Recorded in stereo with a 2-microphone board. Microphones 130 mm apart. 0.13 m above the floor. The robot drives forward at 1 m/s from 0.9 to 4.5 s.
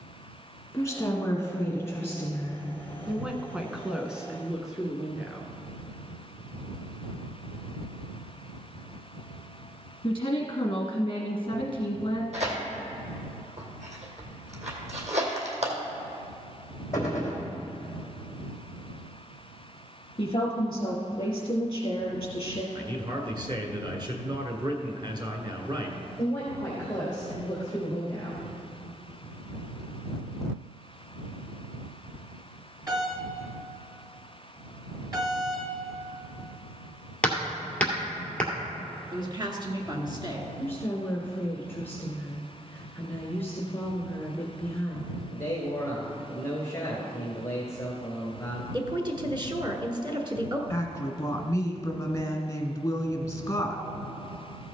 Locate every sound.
0.7 s a woman speaking: 25° left (ahead or behind), 1.6 m; by 2.6 s 15° left (ahead or behind), 2.5 m
3.1 s a woman speaking: 5° right (ahead or behind), 1.1 m
10.0 s a woman speaking: 35° left (ahead or behind), 1.3 m
12.3 s tearing paper: 60° right (ahead or behind), 2.5 m
16.9 s a gunshot: 25° left (ahead or behind), 3 m
20.2 s a woman speaking: 40° left (ahead or behind), 3.5 m
22.8 s a man speaking: 35° right (ahead or behind), 1.5 m
26.2 s a woman speaking: 20° left (ahead or behind), 3.5 m
32.9 s a doorbell: 30° right (ahead or behind), 2.5 m
37.2 s hammering: 10° left (ahead or behind), 2 m
39.1 s a woman speaking: 35° right (ahead or behind), 1.9 m
40.6 s a woman speaking: 15° left (ahead or behind), 1.5 m
45.3 s a man speaking: 25° left (ahead or behind), 1.7 m
48.7 s a woman speaking: 35° right (ahead or behind), 1.4 m
50.7 s a woman speaking: 25° left (ahead or behind), 1.3 m